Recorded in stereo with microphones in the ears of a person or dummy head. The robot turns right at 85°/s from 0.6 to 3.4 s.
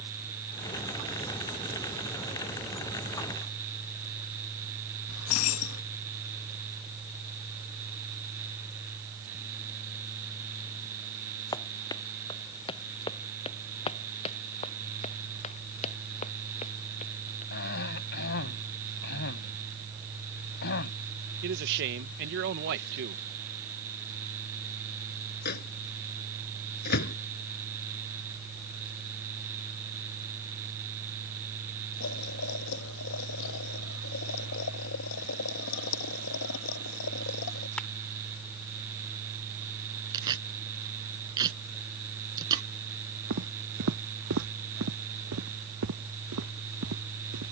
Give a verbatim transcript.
It is a shame, and your own wife, too.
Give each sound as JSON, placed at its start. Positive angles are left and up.
{"t": 5.1, "sound": "keys jangling", "side_deg": 75}
{"t": 11.5, "sound": "running footsteps", "side_deg": 20}
{"t": 17.5, "sound": "a cough", "side_deg": 60}
{"t": 21.4, "sound": "a man speaking", "side_deg": -60}
{"t": 25.4, "sound": "a microwave", "side_deg": 55}
{"t": 32.0, "sound": "boiling", "side_deg": 65}
{"t": 37.8, "sound": "crushing", "side_deg": 5}
{"t": 40.1, "sound": "tearing paper", "side_deg": -20}
{"t": 43.3, "sound": "footsteps", "side_deg": -60}